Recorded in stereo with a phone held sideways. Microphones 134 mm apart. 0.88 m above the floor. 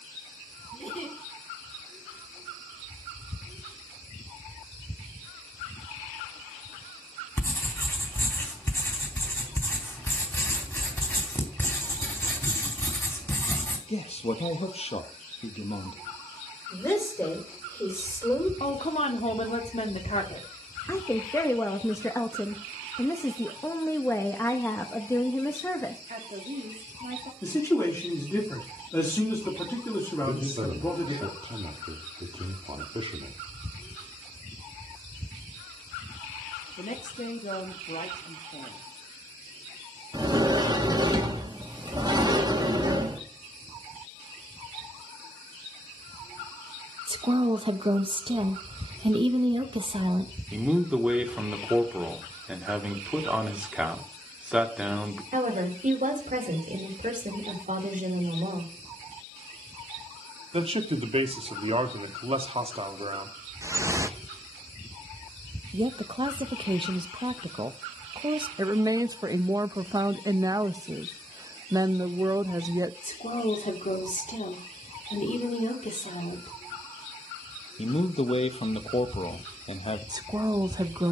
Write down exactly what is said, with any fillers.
Guess what I have shot, he demanded. This day, he slew... Oh, come on home and let's mend the carpet. I think very well of Mister Elton, and this is the only way I have of doing him a service. At the least, my... The situation is different. As soon as the particular surroundings are brought it in. became fine fishermen. The next day dawned bright and fair. Squirrels had grown still, and even the oak is silent. He moved away from the corporal, and having put on his cap, sat down. However, he was present in the person of Father Gillenormand. That shifted the basis of the argument to less hostile ground. Yet the classification is practical. Of course, it remains for a more profound analysis. Man, the world has yet... Squirrels have grown still, and even the oak is silent. He moved away from the corporal, and had... Squirrels have grown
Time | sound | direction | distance
0.7 | a giggle | 60° left (ahead or behind) | 7 m
7.4 | writing | 15° left (ahead or behind) | 3 m
13.9 | a man speaking | 50° left (ahead or behind) | 0.9 m
16.7 | a woman speaking | 20° left (ahead or behind) | 3.5 m
18.6 | a woman speaking | 55° left (ahead or behind) | 2 m
20.9 | a woman speaking | 20° left (ahead or behind) | 1.0 m
26.1 | a woman speaking | 70° right (ahead or behind) | 2 m
27.4 | a man speaking | 15° left (ahead or behind) | 2.5 m
30.2 | a man speaking | 40° right (ahead or behind) | 2.0 m
36.8 | a woman speaking | 65° left (ahead or behind) | 1.5 m
40.1 | a sliding door | 30° right (ahead or behind) | 1.5 m
47.1 | a woman speaking | 40° right (ahead or behind) | 1.1 m
50.5 | a man speaking | 10° right (ahead or behind) | 1.6 m
55.3 | a woman speaking | 75° right (ahead or behind) | 3 m
60.5 | a man speaking | 45° right (ahead or behind) | 1.4 m
63.6 | dripping | 25° right (ahead or behind) | 0.8 m
65.7 | a woman speaking | 40° right (ahead or behind) | 0.6 m
68.6 | a woman speaking | 30° right (ahead or behind) | 0.5 m
73.0 | a woman speaking | 65° left (ahead or behind) | 2.5 m
77.8 | a man speaking | 50° left (ahead or behind) | 0.9 m
80.1 | a woman speaking | 30° right (ahead or behind) | 0.9 m